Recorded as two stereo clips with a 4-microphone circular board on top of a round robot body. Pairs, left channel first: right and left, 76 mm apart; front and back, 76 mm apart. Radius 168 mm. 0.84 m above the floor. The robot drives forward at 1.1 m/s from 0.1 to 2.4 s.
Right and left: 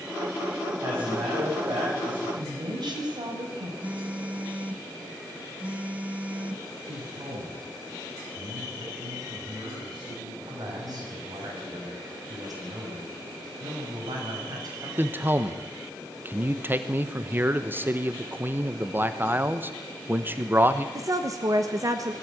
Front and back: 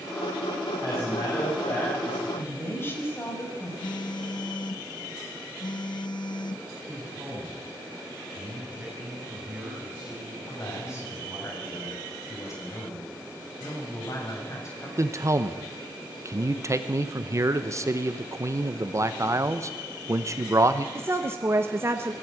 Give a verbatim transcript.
As a matter of fact, and when she saw the coming, he told me. Immediately he heard her say, "Alas, the Blackbird was no, no more by my hat." "Then tell me, can you take me from here to the city of the Queen of the Black Isles, whence you brought him?" "To sell this forest was absolutely..."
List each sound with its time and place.
0.8 s a man speaking: 50° left, 7 m; by 2.3 s 60° left, 6 m
2.4 s a woman speaking: 60° left, 5 m
3.8 s a phone buzzing: 20° left, 0.8 m
6.9 s a man speaking: 115° left, 8.5 m
10.5 s a man speaking: 50° left, 5.5 m
15.0 s a man speaking: 145° left, 1.3 m
20.9 s a woman speaking: 125° left, 1.4 m